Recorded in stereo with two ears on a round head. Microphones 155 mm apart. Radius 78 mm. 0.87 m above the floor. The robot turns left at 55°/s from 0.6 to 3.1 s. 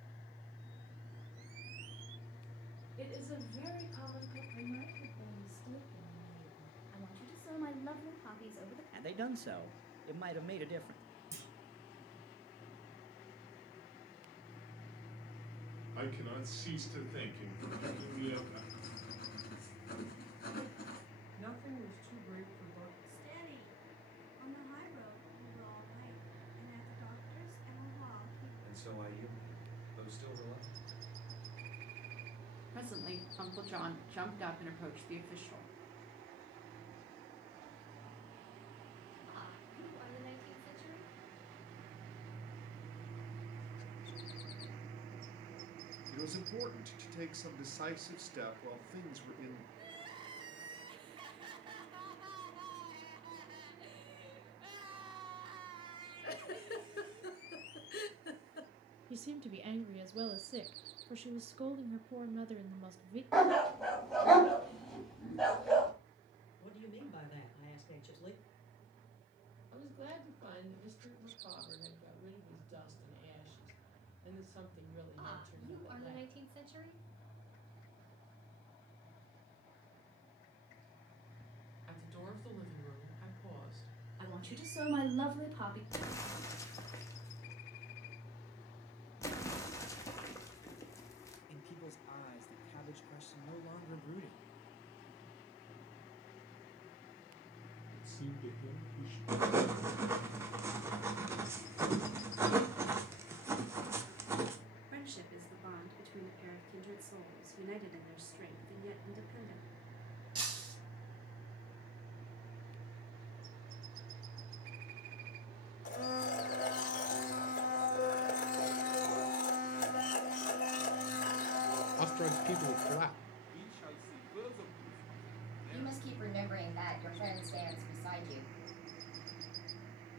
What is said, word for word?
It is a very common book. I might have been mistaken. I want you to sell my lovely copies over the... Had they done so, it might have made a difference. I cannot cease to think in picking me up. Nothing was too great for Buck. Steady. On the high road, we were all right. And at the doctor's and a hall. And so I yielded, though still reluctant. Presently, Uncle John jumped up and approached the official. Ah, you are the nineteenth century? It was important to take some decisive step while things were in... He seemed to be angry as well as sick, for she was scolding her poor mother in the most vicious... What do you mean by that? I asked anxiously. I was glad to find that Mister Micawber had got rid of his dust and ashes, and that something really had ah, turned up. You are the nineteenth century? At the door of the living room, I paused. I want you to sew my lovely poppy... In people's eyes, the cabbage question no longer brooded. It seemed to him he should... Friendship is the bond between a pair of kindred souls, united in their strength and yet independent. People will collapse. You must keep remembering that your friend stands beside you.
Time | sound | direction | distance
3.0 | a woman speaking | 15° right (ahead or behind) | 4 m
4.5 | a woman speaking | 45° left (ahead or behind) | 2.5 m
6.9 | a woman speaking | 10° left (ahead or behind) | 0.8 m
8.9 | a man speaking | 60° right (ahead or behind) | 0.7 m
11.3 | a clunk | 20° right (ahead or behind) | 2.5 m
15.9 | a man speaking | 60° right (ahead or behind) | 3 m
17.6 | writing | 55° left (ahead or behind) | 1.8 m
21.4 | a woman speaking | 20° right (ahead or behind) | 4 m
23.1 | a woman speaking | 85° right | 5 m
28.6 | a man speaking | 80° right | 4 m
32.7 | a woman speaking | 10° right (ahead or behind) | 2.0 m
39.3 | a woman speaking | 45° right (ahead or behind) | 4 m
46.1 | a man speaking | 55° right (ahead or behind) | 1.2 m
49.7 | crying | 30° right (ahead or behind) | 0.9 m
56.2 | a giggle | 60° left (ahead or behind) | 0.8 m
59.1 | a woman speaking | 35° right (ahead or behind) | 0.6 m
63.3 | a dog barking | centre (ahead or behind) | 2.0 m
66.6 | a man speaking | 35° left (ahead or behind) | 2.5 m
69.7 | a woman speaking | 45° right (ahead or behind) | 3 m
75.2 | a woman speaking | 35° right (ahead or behind) | 2 m
81.9 | a woman speaking | centre (ahead or behind) | 3.5 m
84.2 | a woman speaking | 30° right (ahead or behind) | 3.5 m
85.9 | an explosion | 20° left (ahead or behind) | 1.2 m
91.5 | a man speaking | 40° left (ahead or behind) | 0.5 m
97.9 | a man speaking | 50° left (ahead or behind) | 3 m
99.3 | writing | 15° right (ahead or behind) | 1.1 m
104.9 | a woman speaking | 55° right (ahead or behind) | 2 m
110.3 | breaking glass | 30° right (ahead or behind) | 4 m
115.8 | a blender | 50° left (ahead or behind) | 0.7 m
122.0 | a man speaking | 50° left (ahead or behind) | 0.5 m
123.5 | a man speaking | 10° right (ahead or behind) | 1.8 m
125.7 | a woman speaking | 80° right | 5 m